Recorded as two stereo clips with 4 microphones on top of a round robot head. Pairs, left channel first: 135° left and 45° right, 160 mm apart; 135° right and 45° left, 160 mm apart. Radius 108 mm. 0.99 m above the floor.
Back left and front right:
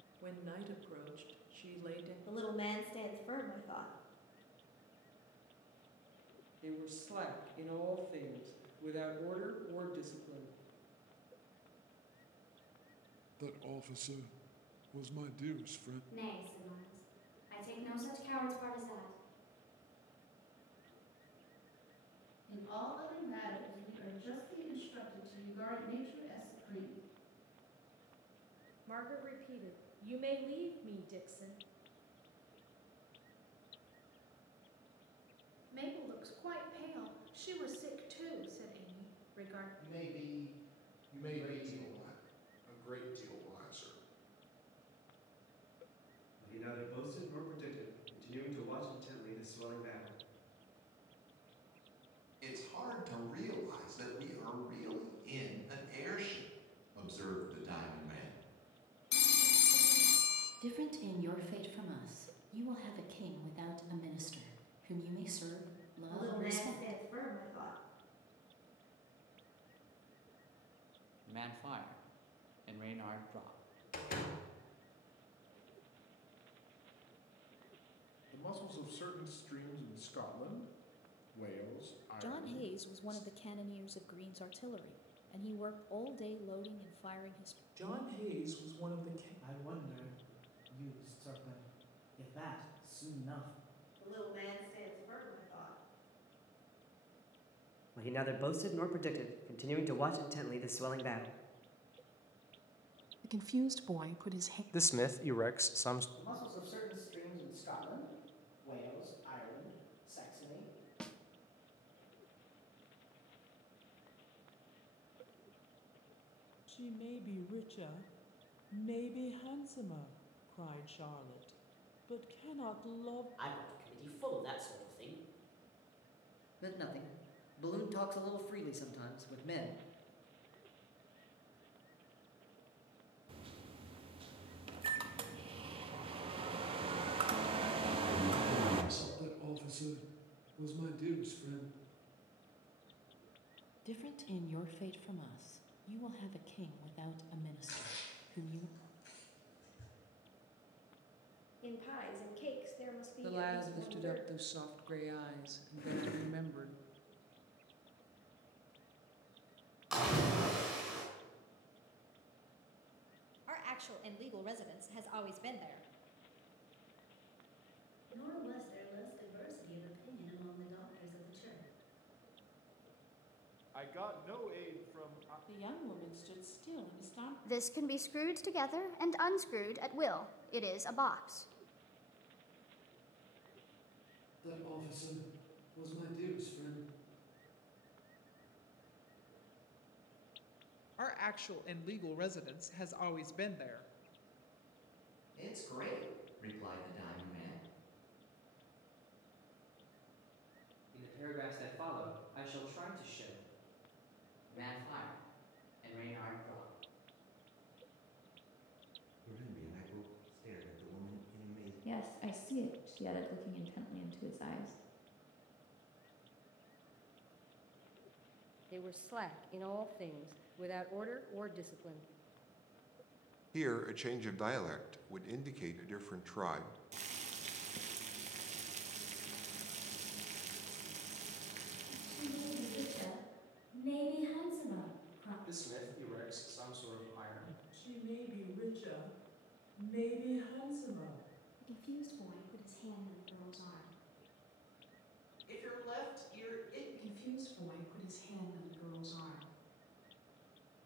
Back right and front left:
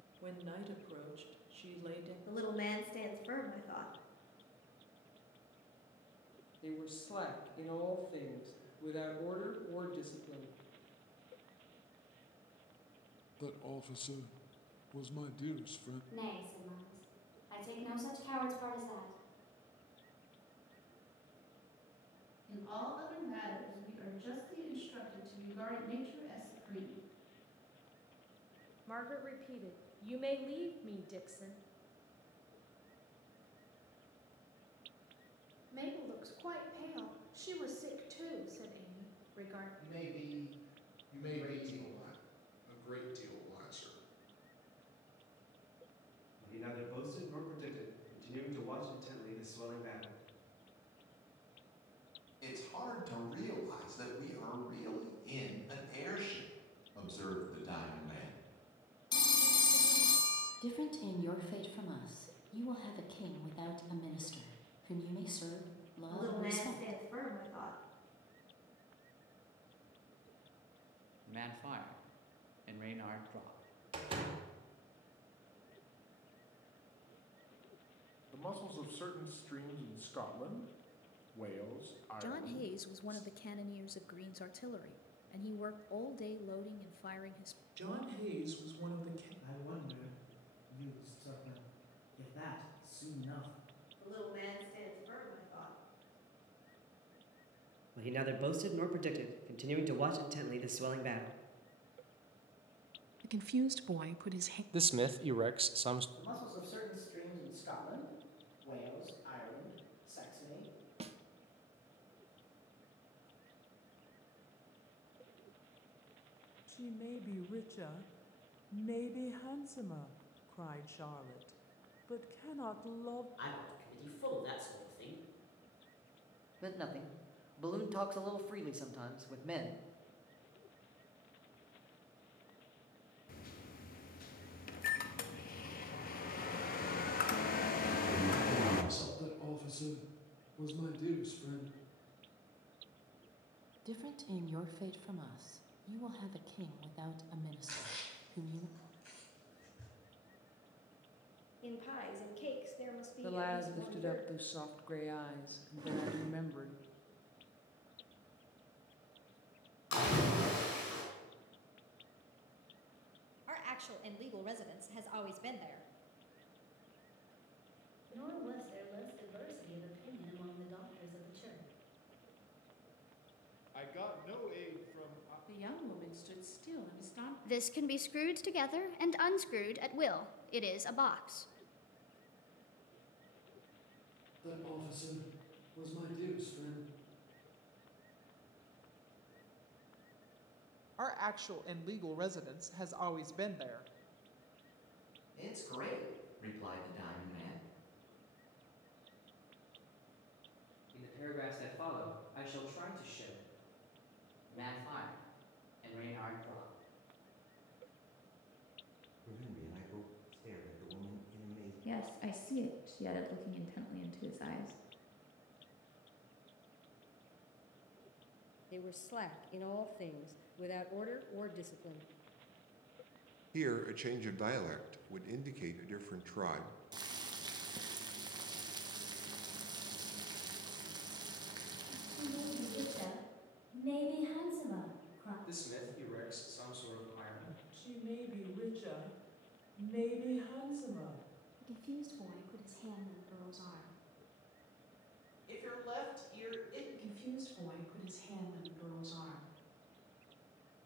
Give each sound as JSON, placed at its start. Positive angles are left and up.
{"t": 0.2, "sound": "a woman speaking", "azimuth_deg": -10, "distance_m": 2.0}
{"t": 2.3, "sound": "a woman speaking", "azimuth_deg": -165, "distance_m": 2.0}
{"t": 6.6, "sound": "a woman speaking", "azimuth_deg": -80, "distance_m": 2.5}
{"t": 13.4, "sound": "a man speaking", "azimuth_deg": -80, "distance_m": 0.7}
{"t": 16.1, "sound": "a woman speaking", "azimuth_deg": 155, "distance_m": 4.0}
{"t": 22.5, "sound": "a woman speaking", "azimuth_deg": 135, "distance_m": 5.5}
{"t": 28.9, "sound": "a woman speaking", "azimuth_deg": -45, "distance_m": 1.2}
{"t": 35.7, "sound": "a woman speaking", "azimuth_deg": -30, "distance_m": 3.0}
{"t": 39.8, "sound": "a man speaking", "azimuth_deg": 180, "distance_m": 5.5}
{"t": 41.1, "sound": "a man speaking", "azimuth_deg": -145, "distance_m": 4.0}
{"t": 46.4, "sound": "a man speaking", "azimuth_deg": 150, "distance_m": 6.5}
{"t": 52.4, "sound": "a man speaking", "azimuth_deg": -70, "distance_m": 5.5}
{"t": 59.1, "sound": "a phone ringing", "azimuth_deg": 155, "distance_m": 1.0}
{"t": 60.6, "sound": "a woman speaking", "azimuth_deg": -75, "distance_m": 2.5}
{"t": 66.1, "sound": "a woman speaking", "azimuth_deg": 140, "distance_m": 7.5}
{"t": 71.3, "sound": "a man speaking", "azimuth_deg": 5, "distance_m": 1.6}
{"t": 73.9, "sound": "a door slam", "azimuth_deg": 100, "distance_m": 2.0}
{"t": 78.3, "sound": "a man speaking", "azimuth_deg": 145, "distance_m": 2.0}
{"t": 82.2, "sound": "a woman speaking", "azimuth_deg": -170, "distance_m": 0.7}
{"t": 87.8, "sound": "a woman speaking", "azimuth_deg": 30, "distance_m": 2.5}
{"t": 89.4, "sound": "a man speaking", "azimuth_deg": -140, "distance_m": 2.5}
{"t": 94.0, "sound": "a woman speaking", "azimuth_deg": -175, "distance_m": 6.0}
{"t": 98.0, "sound": "a man speaking", "azimuth_deg": 65, "distance_m": 1.5}
{"t": 103.2, "sound": "a woman speaking", "azimuth_deg": 25, "distance_m": 0.6}
{"t": 104.7, "sound": "a man speaking", "azimuth_deg": 70, "distance_m": 0.7}
{"t": 106.2, "sound": "a man speaking", "azimuth_deg": 180, "distance_m": 8.0}
{"t": 111.0, "sound": "a snare drum", "azimuth_deg": 55, "distance_m": 0.9}
{"t": 116.7, "sound": "a woman speaking", "azimuth_deg": 155, "distance_m": 0.8}
{"t": 123.4, "sound": "a man speaking", "azimuth_deg": -130, "distance_m": 3.5}
{"t": 126.6, "sound": "a man speaking", "azimuth_deg": 125, "distance_m": 1.7}
{"t": 133.3, "sound": "a microwave", "azimuth_deg": -100, "distance_m": 0.9}
{"t": 137.8, "sound": "a man speaking", "azimuth_deg": -70, "distance_m": 5.5}
{"t": 139.2, "sound": "a man speaking", "azimuth_deg": -75, "distance_m": 3.0}
{"t": 143.8, "sound": "a woman speaking", "azimuth_deg": 105, "distance_m": 1.1}
{"t": 147.7, "sound": "a splash", "azimuth_deg": 140, "distance_m": 6.5}
{"t": 151.6, "sound": "a woman speaking", "azimuth_deg": 180, "distance_m": 2.5}
{"t": 153.2, "sound": "a woman speaking", "azimuth_deg": -60, "distance_m": 1.3}
{"t": 155.8, "sound": "a drawer", "azimuth_deg": 110, "distance_m": 0.7}
{"t": 159.9, "sound": "a splash", "azimuth_deg": -130, "distance_m": 4.5}
{"t": 163.5, "sound": "a woman speaking", "azimuth_deg": 0, "distance_m": 1.3}
{"t": 168.1, "sound": "a woman speaking", "azimuth_deg": 125, "distance_m": 3.5}
{"t": 173.7, "sound": "a man speaking", "azimuth_deg": -115, "distance_m": 1.5}
{"t": 175.5, "sound": "a woman speaking", "azimuth_deg": -170, "distance_m": 1.6}
{"t": 177.4, "sound": "a woman speaking", "azimuth_deg": -155, "distance_m": 0.6}
{"t": 184.4, "sound": "a man speaking", "azimuth_deg": 160, "distance_m": 4.0}
{"t": 191.0, "sound": "a woman speaking", "azimuth_deg": 110, "distance_m": 0.6}
{"t": 195.4, "sound": "a man speaking", "azimuth_deg": 175, "distance_m": 6.0}
{"t": 200.9, "sound": "a man speaking", "azimuth_deg": -90, "distance_m": 2.5}
{"t": 204.5, "sound": "a man speaking", "azimuth_deg": 170, "distance_m": 7.5}
{"t": 209.2, "sound": "a man speaking", "azimuth_deg": -35, "distance_m": 3.0}
{"t": 211.8, "sound": "a woman speaking", "azimuth_deg": -175, "distance_m": 1.1}
{"t": 218.7, "sound": "a woman speaking", "azimuth_deg": -125, "distance_m": 0.8}
{"t": 223.5, "sound": "a man speaking", "azimuth_deg": 45, "distance_m": 1.0}
{"t": 226.9, "sound": "boiling", "azimuth_deg": -15, "distance_m": 1.3}
{"t": 232.1, "sound": "a woman speaking", "azimuth_deg": 165, "distance_m": 8.0}
{"t": 235.4, "sound": "a man speaking", "azimuth_deg": -110, "distance_m": 4.0}
{"t": 237.7, "sound": "a woman speaking", "azimuth_deg": 140, "distance_m": 6.0}
{"t": 241.6, "sound": "a woman speaking", "azimuth_deg": 105, "distance_m": 1.6}
{"t": 245.5, "sound": "a woman speaking", "azimuth_deg": 160, "distance_m": 6.5}
{"t": 246.9, "sound": "a woman speaking", "azimuth_deg": 145, "distance_m": 6.5}